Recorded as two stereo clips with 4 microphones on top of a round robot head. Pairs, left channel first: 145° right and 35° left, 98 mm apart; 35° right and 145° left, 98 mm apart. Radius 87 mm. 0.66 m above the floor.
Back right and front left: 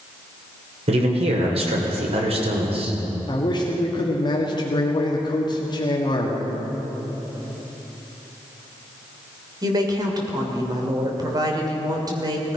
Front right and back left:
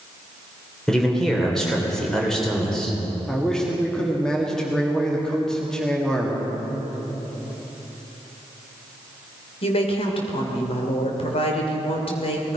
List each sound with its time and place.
0.9 s a man speaking: 50° left, 3 m
3.3 s a man speaking: 120° right, 1.8 m
9.6 s a woman speaking: 15° right, 2.5 m